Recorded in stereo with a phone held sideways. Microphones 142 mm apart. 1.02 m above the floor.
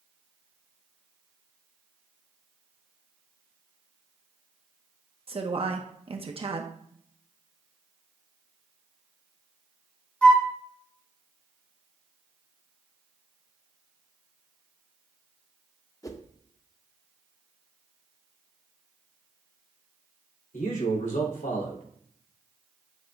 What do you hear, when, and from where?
5.3 s a woman speaking: 45° right (ahead or behind), 0.8 m
10.2 s a flute: 10° left (ahead or behind), 1.3 m
16.0 s a whoosh: 25° left (ahead or behind), 0.7 m
20.5 s a man speaking: 65° left (ahead or behind), 2.5 m